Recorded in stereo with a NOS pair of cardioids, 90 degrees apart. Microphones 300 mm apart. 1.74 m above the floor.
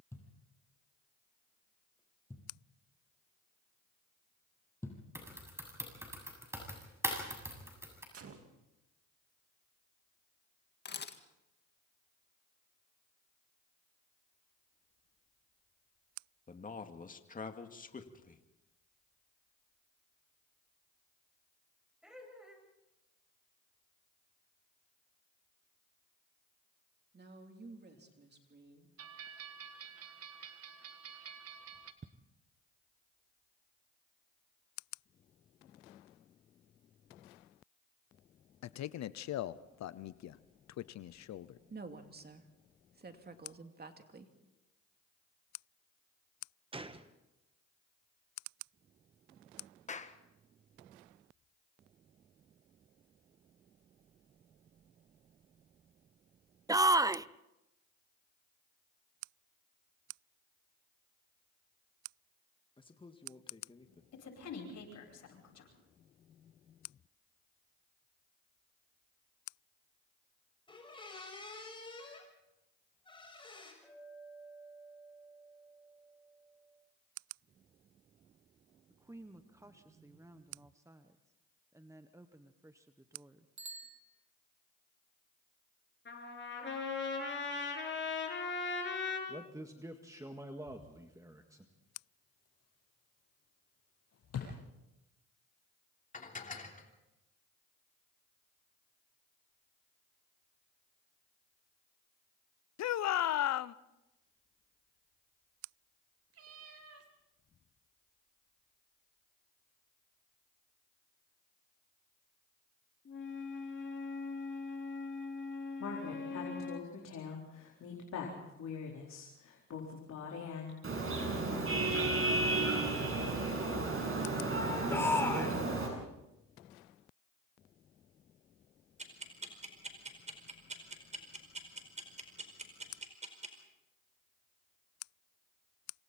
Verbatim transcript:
The Nautilus traveled swiftly. Now you rest, Miss Green. I've taken a chill, thought Mikya, twitching his shoulder. No one, sir, said Freckles emphatically. Die! I suppose you won't take anything. It's a penny paper, said Uncle John. The Queen looked cautiously round on all sides, and then opened the first of the doors. Let this gift show my love, Leif Erikson. Margaret, having told her tale, leaned back with weariness, both of body and... Die!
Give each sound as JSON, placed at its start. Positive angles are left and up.
{"t": 0.1, "sound": "a thud", "azimuth_deg": 10, "distance_m": 6.0}
{"t": 5.2, "sound": "typing on a keyboard", "azimuth_deg": -10, "distance_m": 7.5}
{"t": 8.1, "sound": "a gunshot", "azimuth_deg": -50, "distance_m": 2.5}
{"t": 10.8, "sound": "a camera shutter", "azimuth_deg": 35, "distance_m": 1.8}
{"t": 16.5, "sound": "a man speaking", "azimuth_deg": 25, "distance_m": 2.5}
{"t": 22.0, "sound": "laughter", "azimuth_deg": 0, "distance_m": 9.0}
{"t": 27.1, "sound": "a woman speaking", "azimuth_deg": -35, "distance_m": 3.5}
{"t": 29.0, "sound": "a bell", "azimuth_deg": -50, "distance_m": 1.8}
{"t": 32.0, "sound": "ticking", "azimuth_deg": -30, "distance_m": 1.1}
{"t": 38.6, "sound": "a man speaking", "azimuth_deg": 60, "distance_m": 0.8}
{"t": 41.7, "sound": "a woman speaking", "azimuth_deg": -35, "distance_m": 2.5}
{"t": 46.7, "sound": "a gunshot", "azimuth_deg": -20, "distance_m": 1.4}
{"t": 49.9, "sound": "a clap", "azimuth_deg": 25, "distance_m": 1.5}
{"t": 56.7, "sound": "a shout", "azimuth_deg": -10, "distance_m": 0.7}
{"t": 62.8, "sound": "a man speaking", "azimuth_deg": 15, "distance_m": 2.0}
{"t": 64.1, "sound": "a woman speaking", "azimuth_deg": 60, "distance_m": 9.5}
{"t": 70.7, "sound": "a squeak", "azimuth_deg": 15, "distance_m": 7.0}
{"t": 73.8, "sound": "a clink", "azimuth_deg": 0, "distance_m": 8.5}
{"t": 78.9, "sound": "a woman speaking", "azimuth_deg": -10, "distance_m": 1.2}
{"t": 83.6, "sound": "a bicycle bell", "azimuth_deg": -65, "distance_m": 3.0}
{"t": 86.0, "sound": "a trumpet", "azimuth_deg": 40, "distance_m": 7.0}
{"t": 89.3, "sound": "a man speaking", "azimuth_deg": -10, "distance_m": 1.9}
{"t": 90.7, "sound": "a thud", "azimuth_deg": 55, "distance_m": 7.5}
{"t": 96.1, "sound": "dishes clattering", "azimuth_deg": 25, "distance_m": 3.0}
{"t": 102.8, "sound": "a shout", "azimuth_deg": 65, "distance_m": 0.9}
{"t": 106.3, "sound": "a cat meowing", "azimuth_deg": -55, "distance_m": 3.5}
{"t": 113.0, "sound": "a flute", "azimuth_deg": 40, "distance_m": 2.5}
{"t": 115.8, "sound": "a woman speaking", "azimuth_deg": 60, "distance_m": 4.5}
{"t": 120.8, "sound": "a car horn", "azimuth_deg": -45, "distance_m": 8.0}
{"t": 124.9, "sound": "a shout", "azimuth_deg": 10, "distance_m": 7.0}
{"t": 129.0, "sound": "ticking", "azimuth_deg": -25, "distance_m": 5.0}